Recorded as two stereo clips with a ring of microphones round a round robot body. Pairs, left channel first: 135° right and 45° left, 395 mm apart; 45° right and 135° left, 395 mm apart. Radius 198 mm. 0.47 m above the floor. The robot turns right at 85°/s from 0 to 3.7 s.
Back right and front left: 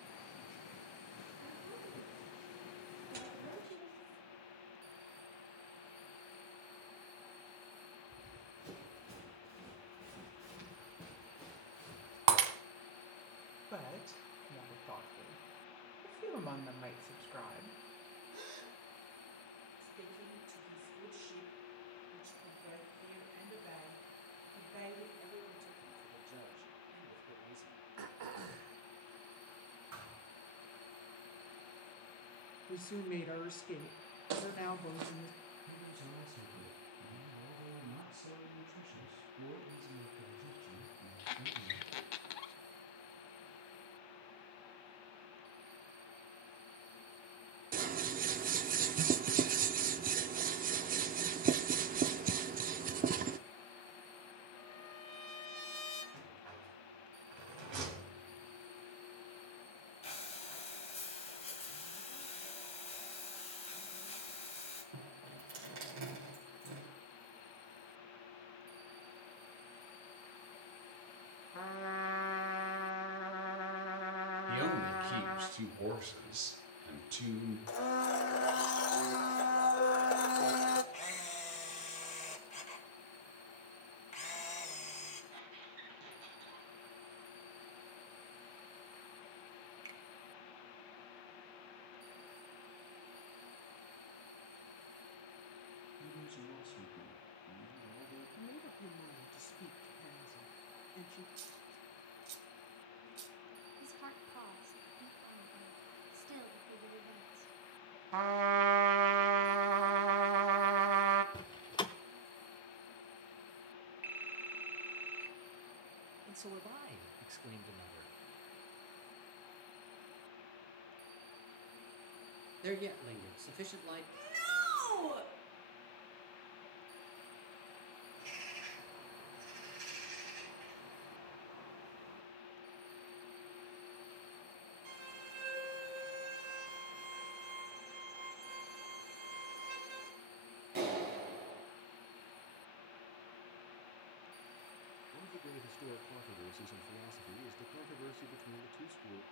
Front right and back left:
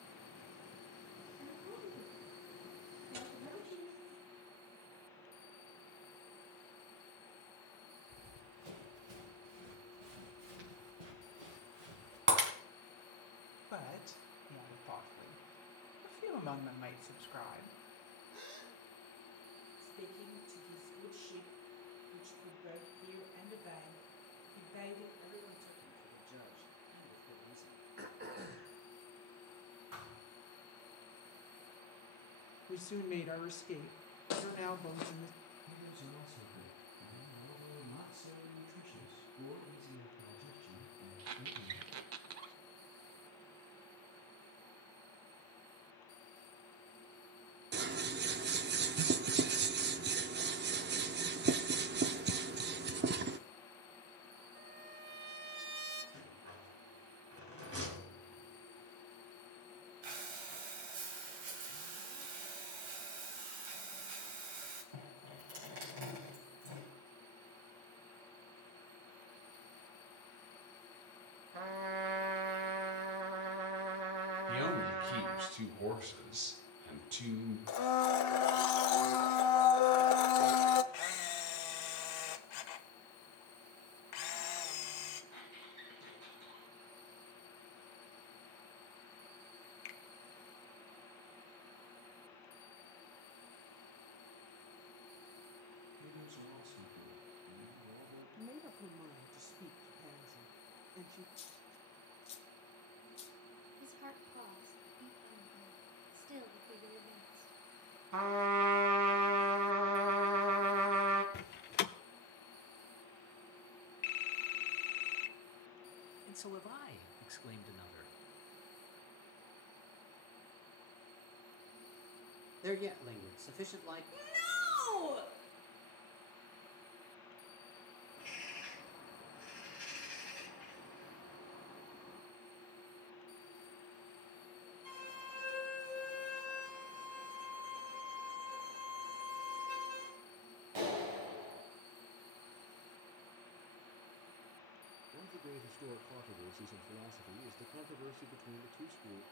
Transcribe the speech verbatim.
But, more thoughtfully, a few among them might subscribe. Speaking to his good ship, which could both hear and obey, he bade it. Everyone took him for the judge, and with good reason. We soon made our escape. We are now both in the... Humans are also good, and although not so nutritious or easy of digestion or eating. Two horses and two made up her mind to speak to Basil, and she his heart paused. Still, the figure advanced. And so have I, exclaimed another. There yet lingered sufficient light. No! One of the great historic controversies in philosophy is the controversy between the two schools.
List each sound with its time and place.
1.4 s a woman speaking: 130° right, 7 m; by 4.1 s 70° left, 7 m
3.1 s tearing paper: 110° left, 4 m; by 3.3 s 125° left, 4 m
8.1 s running footsteps: 115° left, 6.5 m; by 12.2 s 140° left, 4.5 m
12.3 s breaking glass: 70° left, 1.9 m
13.7 s a woman speaking: 55° right, 1.7 m
18.3 s a gasp: 90° left, 2.5 m
19.8 s a woman speaking: 80° left, 8.5 m
25.2 s a man speaking: 75° left, 3 m
28.0 s throat clearing: 75° left, 1.3 m
29.9 s a thud: 95° left, 4.5 m
32.7 s a woman speaking: 95° right, 1.2 m
34.3 s footsteps: 5° left, 1.1 m
35.7 s a man speaking: 85° left, 4.5 m
41.2 s a squeak: 170° right, 0.5 m
47.7 s scissors: 95° left, 0.5 m
54.5 s a trumpet: 170° left, 2 m
56.1 s a rattle: 80° left, 3 m
60.0 s breathing: 150° left, 1.9 m
64.9 s dripping: 95° left, 7.5 m
71.5 s a trumpet: 170° left, 1.4 m
74.5 s a man speaking: 100° left, 3.5 m
77.7 s a blender: 85° right, 0.9 m
80.9 s a camera shutter: 65° right, 1.4 m
85.3 s a squeak: 80° left, 6 m
89.8 s a finger snap: 35° right, 1.1 m
96.0 s a man speaking: 150° left, 5 m
98.4 s a woman speaking: 155° right, 0.7 m
101.4 s a dropped coin: 30° left, 1.5 m
103.8 s a woman speaking: 70° left, 1.3 m
108.1 s a trumpet: 85° left, 1.3 m
111.3 s a door slam: 70° right, 0.6 m
114.0 s a phone ringing: 40° right, 0.5 m
116.3 s a man speaking: 15° right, 0.9 m
122.6 s a man speaking: 65° left, 1.3 m
124.1 s a shout: 65° left, 1.6 m
128.1 s a bird: 50° left, 7.5 m
134.8 s a violin: 80° left, 4 m
140.8 s a clap: 110° left, 3.5 m
145.1 s a man speaking: 170° right, 0.8 m